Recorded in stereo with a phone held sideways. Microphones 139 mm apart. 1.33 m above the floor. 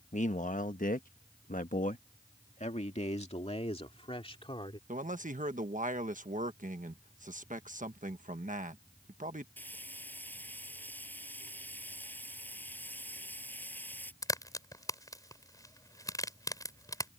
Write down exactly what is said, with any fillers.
Meanwhile, Dick, my boy, every day's delay is a fresh card. So unless he heard the wireless working and suspects something from that, he probably...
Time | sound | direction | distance
0.1 | a man speaking | 60° left (ahead or behind) | ?
4.9 | a man speaking | 70° right (ahead or behind) | ?
9.6 | frying | 15° left (ahead or behind) | ?
14.2 | a crack | 25° left (ahead or behind) | ?